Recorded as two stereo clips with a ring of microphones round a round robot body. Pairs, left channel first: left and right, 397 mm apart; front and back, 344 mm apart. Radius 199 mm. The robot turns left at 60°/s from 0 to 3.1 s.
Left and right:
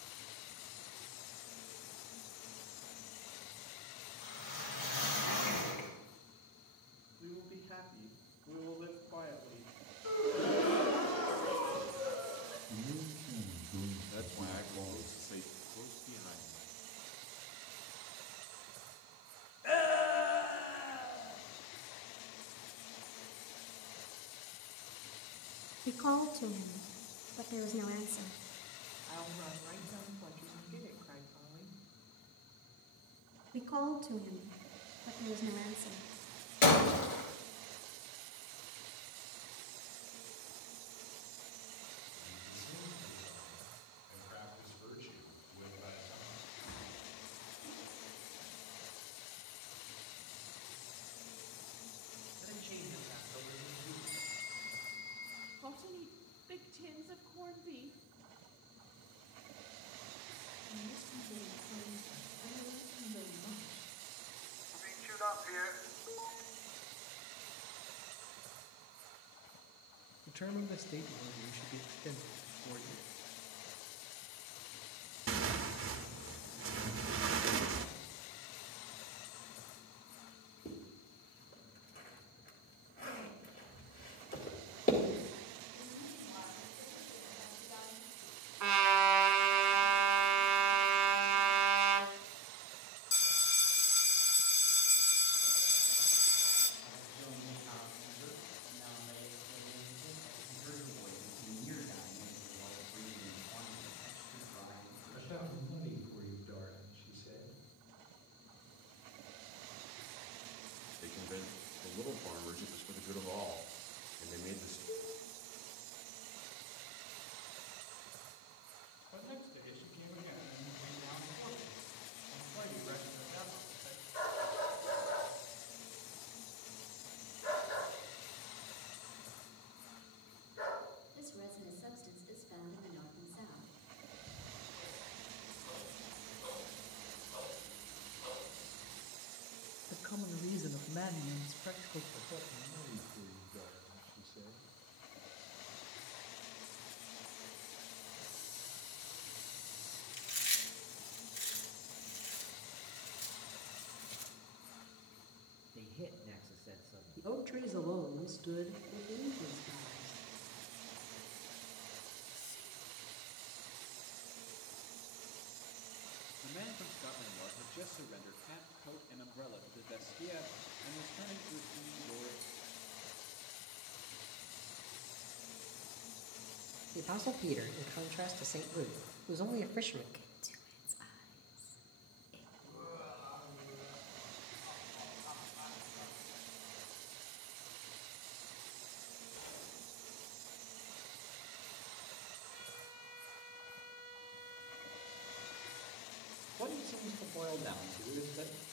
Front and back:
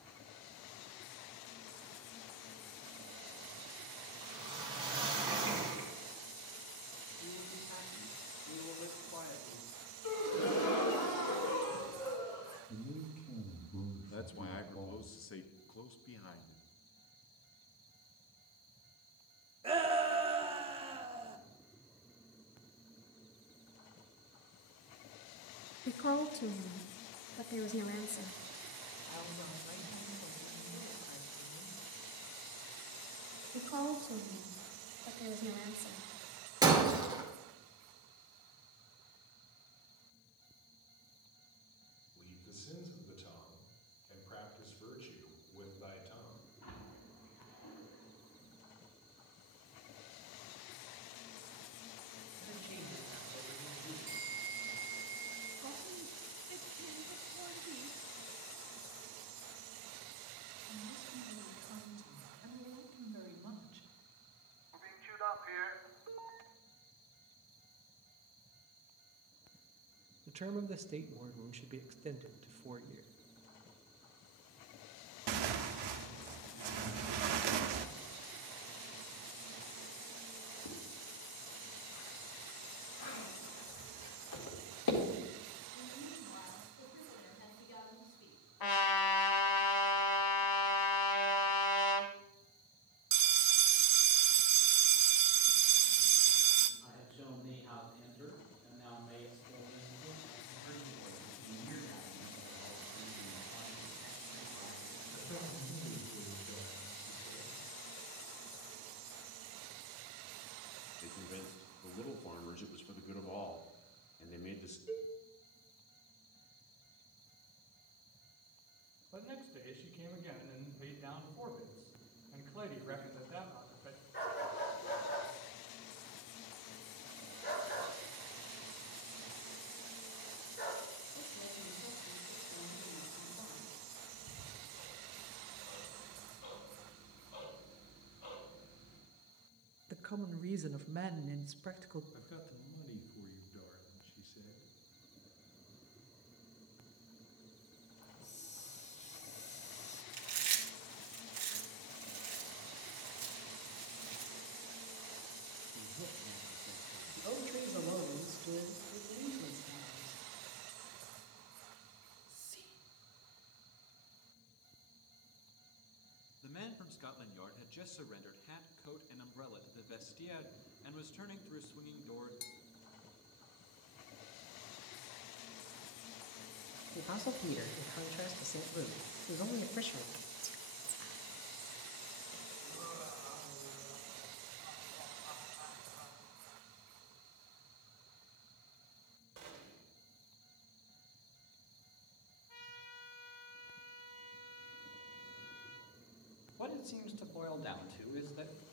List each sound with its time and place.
4.2 s a whoosh: 105° left, 4.5 m
7.2 s a man speaking: 15° left, 1.8 m
10.0 s a gasp: 35° left, 2 m
12.7 s a man speaking: 50° right, 1.3 m
14.1 s a man speaking: 40° left, 0.7 m
19.6 s a shout: 105° left, 1.6 m
25.9 s a woman speaking: 50° left, 0.7 m
29.1 s a woman speaking: straight ahead, 1.3 m
33.5 s a woman speaking: 160° right, 1.4 m
36.6 s breaking glass: 100° left, 2.5 m
42.1 s a man speaking: 75° left, 4 m
46.6 s a splash: 20° left, 6.5 m
52.4 s a man speaking: 60° left, 3.5 m
54.1 s a bell: 120° left, 4.5 m
55.6 s a woman speaking: 170° right, 0.7 m
60.7 s a woman speaking: 165° left, 1.9 m
64.7 s a man speaking: straight behind, 1.8 m
70.3 s a man speaking: 125° left, 0.6 m
75.3 s tearing paper: 150° right, 0.7 m
80.7 s a zipper: 20° left, 2 m
85.7 s a woman speaking: 55° left, 6 m
88.6 s a trumpet: 40° right, 1.1 m
93.1 s a bell: 155° left, 0.8 m
96.8 s a man speaking: 90° left, 6 m
100.5 s a man speaking: 10° left, 4 m
105.1 s a man speaking: 50° left, 6.5 m
111.0 s a man speaking: 20° right, 1.0 m
114.9 s a cowbell: 95° left, 2.5 m
119.1 s a man speaking: 95° left, 4 m
124.1 s a dog barking: 60° left, 3.5 m
131.1 s a woman speaking: 35° left, 3 m
134.1 s ticking: 5° left, 6 m
139.9 s a woman speaking: 135° left, 0.6 m
142.1 s a man speaking: 20° right, 1.0 m
148.0 s a hiss: 65° left, 0.9 m
150.1 s chewing: 155° left, 1.8 m
155.7 s a man speaking: 155° right, 0.7 m
157.2 s a woman speaking: 170° right, 1.8 m
162.3 s whispering: 135° left, 1.6 m
166.4 s a man speaking: 25° left, 0.8 m
172.4 s a bell: 5° left, 0.5 m
176.9 s a man speaking: 35° right, 0.5 m
180.1 s whispering: 145° left, 0.8 m
182.6 s laughter: 140° left, 2 m
189.4 s a gunshot: 140° left, 3 m
192.5 s a trumpet: 20° left, 4 m
196.6 s a man speaking: 10° right, 1.1 m